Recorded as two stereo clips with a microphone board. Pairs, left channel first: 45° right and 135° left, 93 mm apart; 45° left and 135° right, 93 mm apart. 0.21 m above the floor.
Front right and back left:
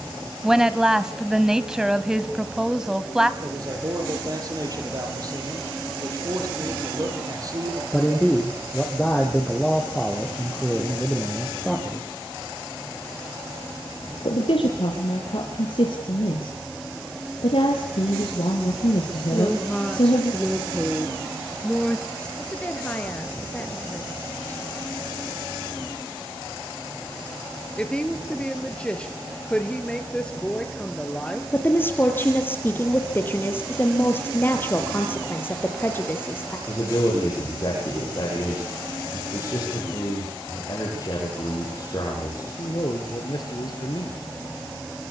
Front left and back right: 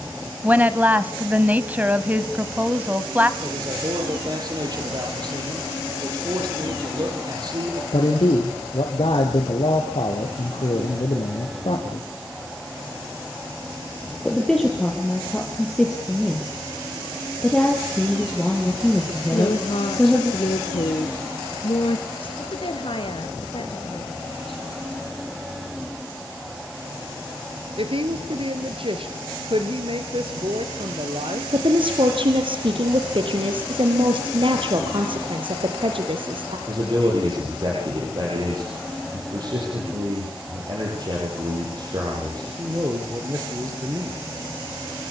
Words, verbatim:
When at last the nature of his proposal flat... It was a horrible fascination about this evening, which forced me to look and see... But indeed, what God did the law follow in creating the dominion of property? But the bishop of my talk consists in this. But as food is one looking at together, so has the word food. More, it's a bit higher. Is that better? If he used to be a magician, could he make this boy come to life? But the misfortune of speaking with bitterness is a most natural consequence of the prejudices. His ability as executive, that is, persistently and energetically strives. He knows what mysteries to me.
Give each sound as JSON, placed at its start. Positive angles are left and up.
{"t": 0.4, "sound": "a woman speaking", "azimuth_deg": -150, "distance_m": 1.4}
{"t": 3.4, "sound": "a man speaking", "azimuth_deg": -175, "distance_m": 6.5}
{"t": 7.9, "sound": "a man speaking", "azimuth_deg": 45, "distance_m": 4.5}
{"t": 14.2, "sound": "a woman speaking", "azimuth_deg": -40, "distance_m": 5.0}
{"t": 19.3, "sound": "a woman speaking", "azimuth_deg": 35, "distance_m": 3.0}
{"t": 22.4, "sound": "a woman speaking", "azimuth_deg": 30, "distance_m": 3.5}
{"t": 27.8, "sound": "a woman speaking", "azimuth_deg": -125, "distance_m": 3.5}
{"t": 31.5, "sound": "a woman speaking", "azimuth_deg": -110, "distance_m": 4.5}
{"t": 36.7, "sound": "a man speaking", "azimuth_deg": -95, "distance_m": 8.0}
{"t": 42.6, "sound": "a man speaking", "azimuth_deg": -85, "distance_m": 5.0}